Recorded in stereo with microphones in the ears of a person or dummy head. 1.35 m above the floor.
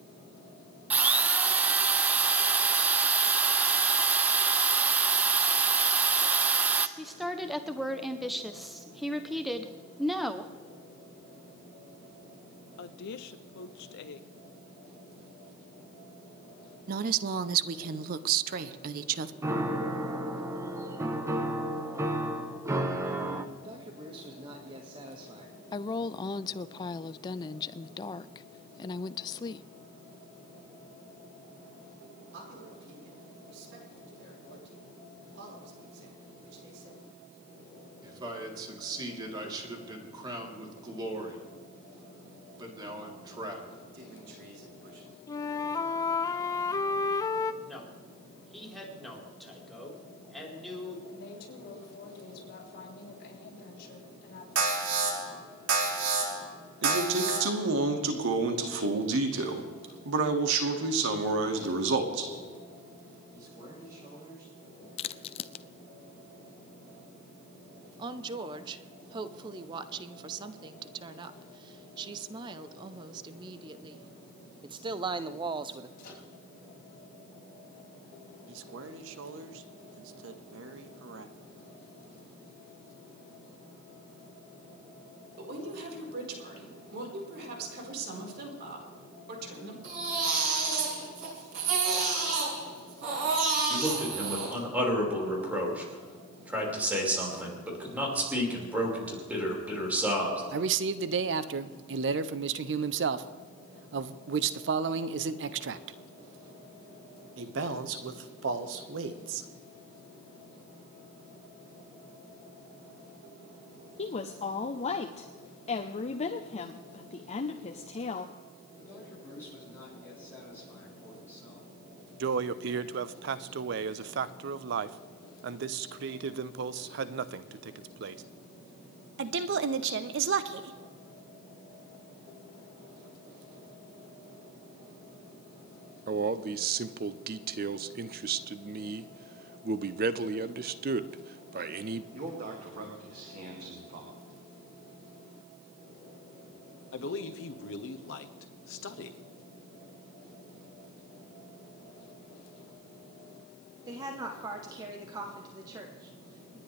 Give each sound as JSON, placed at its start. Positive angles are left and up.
{"t": 0.9, "sound": "a drill", "side_deg": -10, "distance_m": 0.6}
{"t": 7.0, "sound": "a woman speaking", "side_deg": 0, "distance_m": 0.8}
{"t": 12.8, "sound": "a woman speaking", "side_deg": 65, "distance_m": 0.9}
{"t": 16.9, "sound": "a woman speaking", "side_deg": -45, "distance_m": 0.6}
{"t": 19.4, "sound": "a piano", "side_deg": -10, "distance_m": 1.0}
{"t": 23.6, "sound": "a man speaking", "side_deg": -30, "distance_m": 1.6}
{"t": 25.7, "sound": "a woman speaking", "side_deg": 25, "distance_m": 0.5}
{"t": 32.3, "sound": "a man speaking", "side_deg": -70, "distance_m": 5.5}
{"t": 38.0, "sound": "a man speaking", "side_deg": -25, "distance_m": 3.5}
{"t": 43.9, "sound": "a man speaking", "side_deg": -60, "distance_m": 3.5}
{"t": 45.3, "sound": "a flute", "side_deg": 20, "distance_m": 0.6}
{"t": 47.6, "sound": "a man speaking", "side_deg": 0, "distance_m": 4.0}
{"t": 51.1, "sound": "a woman speaking", "side_deg": 60, "distance_m": 7.0}
{"t": 54.5, "sound": "an alarm", "side_deg": -85, "distance_m": 5.0}
{"t": 56.8, "sound": "a man speaking", "side_deg": -75, "distance_m": 2.0}
{"t": 63.3, "sound": "a man speaking", "side_deg": -20, "distance_m": 6.0}
{"t": 65.0, "sound": "a crack", "side_deg": 35, "distance_m": 0.5}
{"t": 68.0, "sound": "a woman speaking", "side_deg": -25, "distance_m": 0.7}
{"t": 74.6, "sound": "a man speaking", "side_deg": -20, "distance_m": 0.6}
{"t": 76.0, "sound": "a microwave", "side_deg": 55, "distance_m": 8.5}
{"t": 78.5, "sound": "a man speaking", "side_deg": -85, "distance_m": 1.4}
{"t": 85.4, "sound": "a woman speaking", "side_deg": -60, "distance_m": 4.5}
{"t": 89.8, "sound": "a baby crying", "side_deg": -60, "distance_m": 5.5}
{"t": 93.7, "sound": "a man speaking", "side_deg": -10, "distance_m": 5.0}
{"t": 100.5, "sound": "a man speaking", "side_deg": -55, "distance_m": 0.6}
{"t": 107.4, "sound": "a man speaking", "side_deg": -65, "distance_m": 1.4}
{"t": 114.0, "sound": "a woman speaking", "side_deg": 35, "distance_m": 0.8}
{"t": 118.8, "sound": "a man speaking", "side_deg": 10, "distance_m": 7.5}
{"t": 122.2, "sound": "a man speaking", "side_deg": -60, "distance_m": 0.7}
{"t": 129.2, "sound": "a woman speaking", "side_deg": -60, "distance_m": 0.7}
{"t": 136.1, "sound": "a man speaking", "side_deg": -45, "distance_m": 0.6}
{"t": 142.1, "sound": "a man speaking", "side_deg": -45, "distance_m": 2.5}
{"t": 146.9, "sound": "a man speaking", "side_deg": 65, "distance_m": 1.3}
{"t": 153.9, "sound": "a woman speaking", "side_deg": -25, "distance_m": 1.0}